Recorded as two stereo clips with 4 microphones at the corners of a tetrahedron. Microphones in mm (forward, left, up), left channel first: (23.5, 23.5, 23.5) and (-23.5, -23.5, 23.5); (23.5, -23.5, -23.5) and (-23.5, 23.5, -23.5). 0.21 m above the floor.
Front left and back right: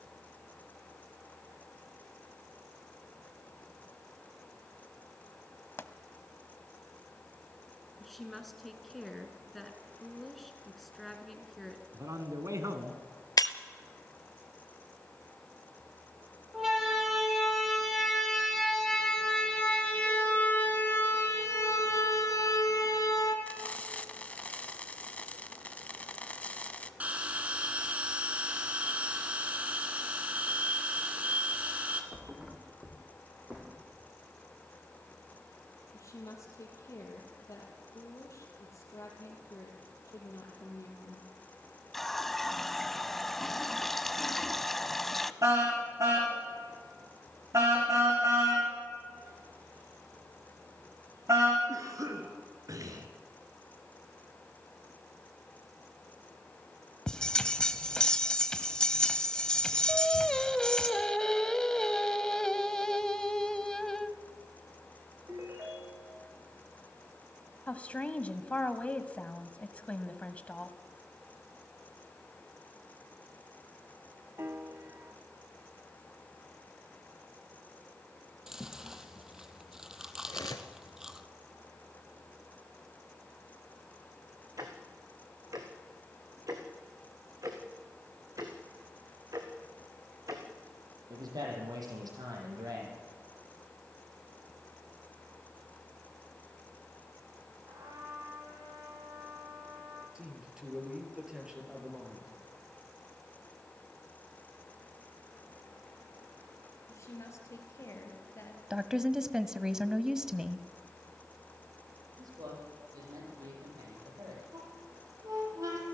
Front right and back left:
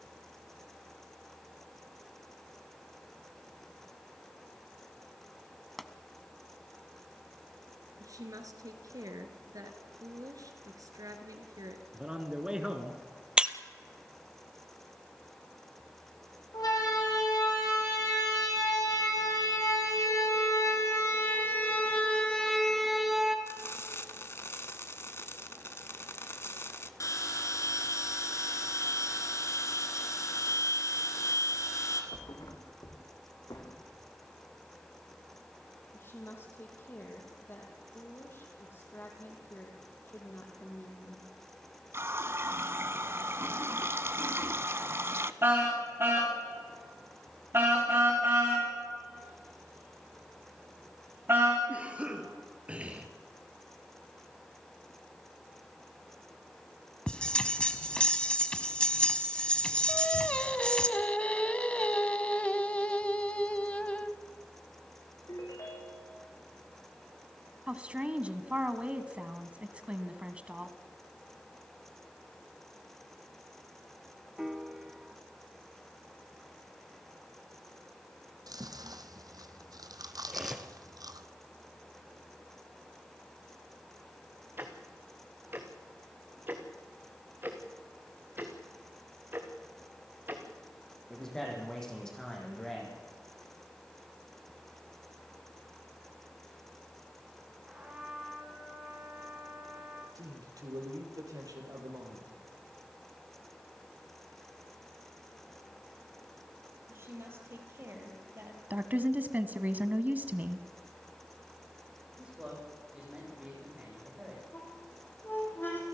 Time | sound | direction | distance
5.8 | a pop | 40° left | 0.8 m
8.0 | a woman speaking | 135° left | 3 m
11.9 | a man speaking | 150° right | 2.5 m
13.4 | breaking glass | 60° left | 1.0 m
16.5 | a siren | 50° right | 6.5 m
23.5 | frying | 15° right | 1.0 m
27.0 | a bell | 70° right | 3 m
32.1 | a thud | 60° right | 4.5 m
35.9 | a woman speaking | 5° left | 5.5 m
41.9 | a running tap | 130° left | 0.8 m
45.4 | a car horn | 170° right | 7.5 m
51.7 | a cough | 155° right | 3 m
57.1 | a bell | 5° right | 1.4 m
59.9 | singing | 20° right | 1.0 m
65.3 | a ringtone | 80° right | 5.5 m
67.7 | a woman speaking | 90° left | 1.4 m
74.4 | a piano | 145° right | 0.8 m
78.5 | chewing | 145° left | 1.3 m
80.3 | cutlery clinking | 50° left | 2 m
84.6 | ticking | 170° right | 3.5 m
91.1 | a man speaking | 125° right | 7.5 m
97.7 | a trumpet | 155° right | 8 m
100.2 | a man speaking | 145° left | 6 m
106.9 | a woman speaking | 85° left | 4.5 m
108.7 | a woman speaking | 155° left | 1.1 m
112.2 | a man speaking | 155° right | 9.5 m
114.5 | a squeak | 100° right | 5 m